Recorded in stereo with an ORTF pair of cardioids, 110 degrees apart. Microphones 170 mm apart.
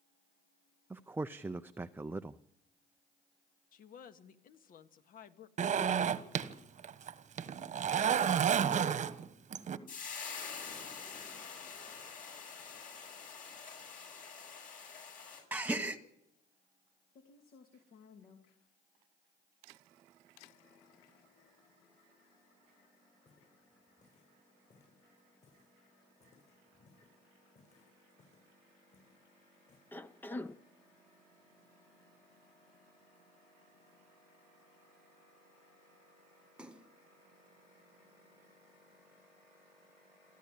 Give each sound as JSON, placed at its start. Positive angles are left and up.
{"t": 0.9, "sound": "a man speaking", "azimuth_deg": -10, "distance_m": 0.6}
{"t": 3.7, "sound": "a woman speaking", "azimuth_deg": 60, "distance_m": 1.7}
{"t": 5.6, "sound": "a zipper", "azimuth_deg": -45, "distance_m": 1.2}
{"t": 9.9, "sound": "frying", "azimuth_deg": 55, "distance_m": 8.0}
{"t": 15.5, "sound": "a gasp", "azimuth_deg": -10, "distance_m": 1.6}
{"t": 17.1, "sound": "a woman speaking", "azimuth_deg": 60, "distance_m": 3.0}
{"t": 23.2, "sound": "footsteps", "azimuth_deg": 45, "distance_m": 8.5}
{"t": 29.9, "sound": "a cough", "azimuth_deg": 10, "distance_m": 0.8}
{"t": 36.6, "sound": "a splash", "azimuth_deg": -5, "distance_m": 1.3}